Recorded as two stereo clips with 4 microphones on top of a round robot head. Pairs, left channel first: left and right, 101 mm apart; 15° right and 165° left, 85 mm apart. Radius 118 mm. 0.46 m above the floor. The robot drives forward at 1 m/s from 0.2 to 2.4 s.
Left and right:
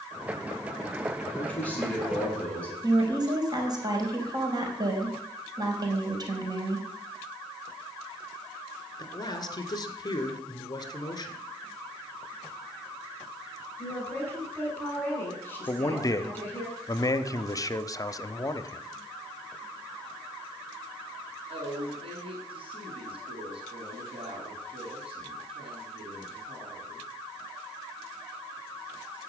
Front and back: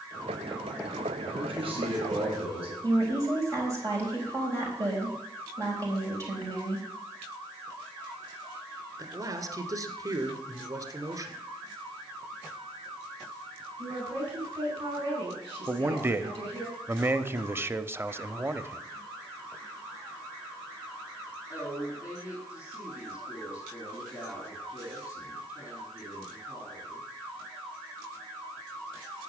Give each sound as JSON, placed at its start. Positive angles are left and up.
{"t": 1.2, "sound": "a man speaking", "azimuth_deg": 165, "distance_m": 5.0}
{"t": 2.8, "sound": "a woman speaking", "azimuth_deg": -135, "distance_m": 4.0}
{"t": 9.0, "sound": "a man speaking", "azimuth_deg": 130, "distance_m": 2.5}
{"t": 13.8, "sound": "a woman speaking", "azimuth_deg": 160, "distance_m": 6.0}
{"t": 15.7, "sound": "a man speaking", "azimuth_deg": 120, "distance_m": 0.9}
{"t": 21.5, "sound": "a woman speaking", "azimuth_deg": -115, "distance_m": 4.5}